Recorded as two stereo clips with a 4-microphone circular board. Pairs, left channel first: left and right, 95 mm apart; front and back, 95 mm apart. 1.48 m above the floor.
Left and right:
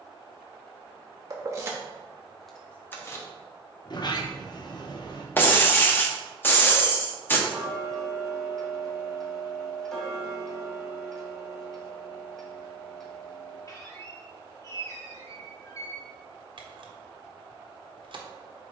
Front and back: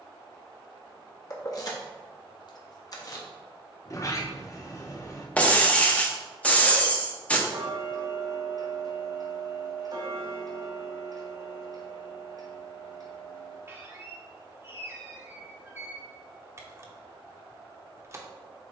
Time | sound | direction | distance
1.3 | keys jangling | 45° right | 1.3 m
3.9 | a sliding door | 50° left | 0.9 m
5.4 | breaking glass | 55° left | 0.9 m
7.5 | ticking | 175° left | 1.8 m
13.7 | a squeak | 125° left | 1.2 m
16.6 | a camera shutter | 120° right | 0.9 m